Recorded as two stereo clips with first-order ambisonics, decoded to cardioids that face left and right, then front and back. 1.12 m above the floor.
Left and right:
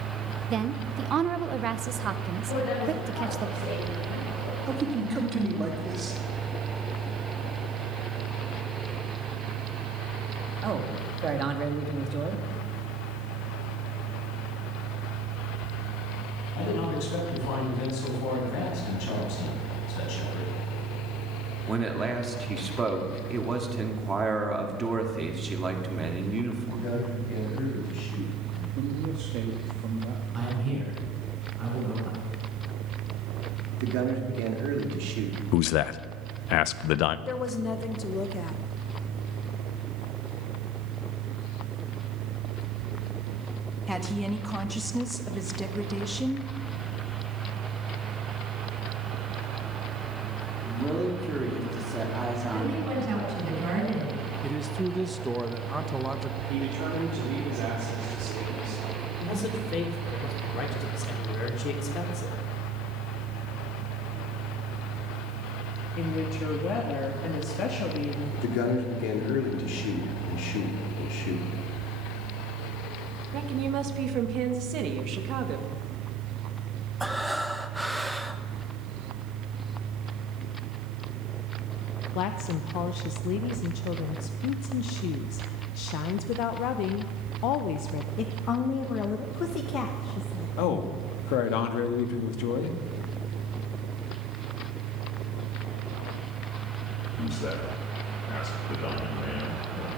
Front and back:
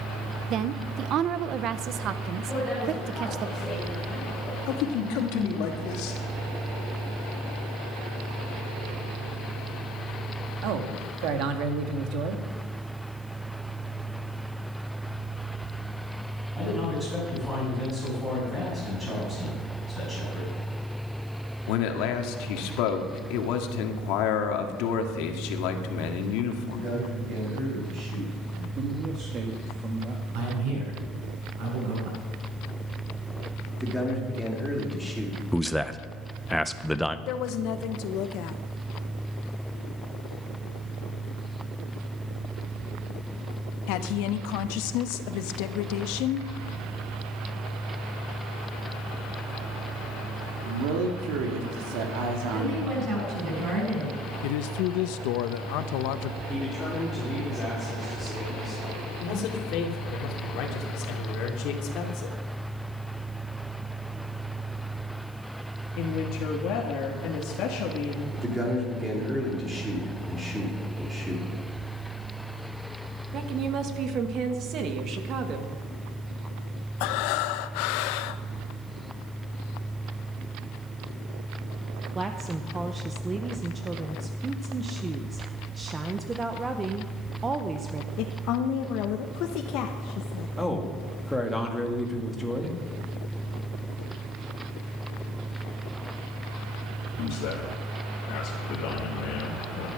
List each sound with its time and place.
0.5 s a woman speaking: 140° right, 0.7 m
2.5 s a woman speaking: 95° left, 9 m
4.7 s a man speaking: 25° right, 2.5 m
10.6 s a man speaking: 145° right, 1.9 m
16.6 s a man speaking: 100° left, 7.5 m
21.7 s a man speaking: 20° right, 1.9 m
26.6 s a man speaking: 125° left, 7 m
28.8 s a man speaking: 120° right, 1.8 m
30.3 s a man speaking: 160° right, 10 m
33.7 s a man speaking: 90° right, 3 m
35.5 s a man speaking: 90° left, 0.6 m
37.3 s a woman speaking: 20° left, 1.2 m
43.9 s a woman speaking: 5° right, 1.1 m
50.6 s a man speaking: 170° right, 3 m
52.5 s a woman speaking: 140° right, 8.5 m
54.4 s a man speaking: 10° right, 0.6 m
56.5 s a man speaking: 90° right, 3.5 m
59.2 s a man speaking: 35° left, 2.5 m
66.0 s a woman speaking: 40° left, 2 m
68.3 s a man speaking: 100° left, 3 m
73.3 s a woman speaking: 130° right, 1.6 m
77.0 s breathing: 5° right, 0.6 m
82.2 s a woman speaking: 110° left, 0.8 m
88.2 s a woman speaking: 35° left, 1.0 m
90.6 s a man speaking: 90° left, 2.0 m
97.2 s a man speaking: 35° left, 2 m